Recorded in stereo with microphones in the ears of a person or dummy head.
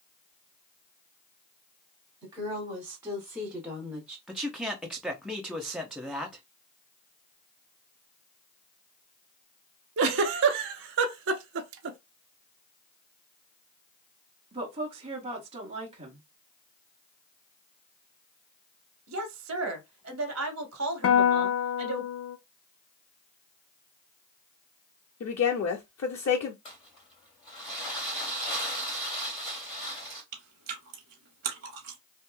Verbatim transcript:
The girl was still seated on the ch- But you can't expect me to assent to that. But folks hereabouts don't like him. Yes, sir. And then I will call her, Mamma, and oh. To begin with, for the sake of...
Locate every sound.
2.2 s a woman speaking: 25° right (ahead or behind), 2 m; by 4.2 s 10° right (ahead or behind), 1.2 m
4.3 s a man speaking: 5° right (ahead or behind), 0.8 m
10.0 s a giggle: 70° right (ahead or behind), 0.6 m
14.5 s a woman speaking: 35° right (ahead or behind), 1.2 m
19.1 s a woman speaking: 90° right, 1.2 m
21.0 s a guitar: 75° left (ahead or behind), 0.7 m
25.2 s a woman speaking: 65° left (ahead or behind), 1.0 m
26.6 s crumpling: 30° left (ahead or behind), 2.0 m
30.3 s chewing: 55° right (ahead or behind), 1.1 m